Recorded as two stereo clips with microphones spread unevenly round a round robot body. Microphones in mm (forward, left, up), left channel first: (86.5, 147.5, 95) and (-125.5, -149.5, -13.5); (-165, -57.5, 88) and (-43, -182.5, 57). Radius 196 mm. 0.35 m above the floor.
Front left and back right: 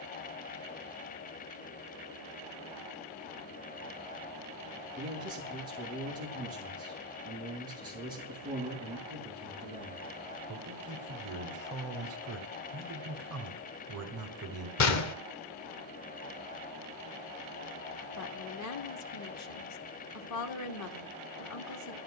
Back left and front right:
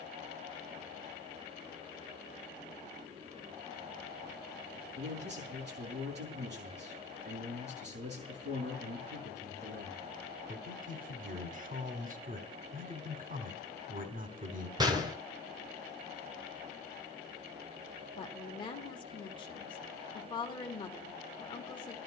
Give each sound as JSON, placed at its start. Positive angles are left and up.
{"t": 5.0, "sound": "a man speaking", "azimuth_deg": -50, "distance_m": 6.5}
{"t": 10.5, "sound": "a man speaking", "azimuth_deg": -80, "distance_m": 3.0}
{"t": 14.8, "sound": "a gunshot", "azimuth_deg": 5, "distance_m": 1.4}
{"t": 18.2, "sound": "a woman speaking", "azimuth_deg": 80, "distance_m": 1.6}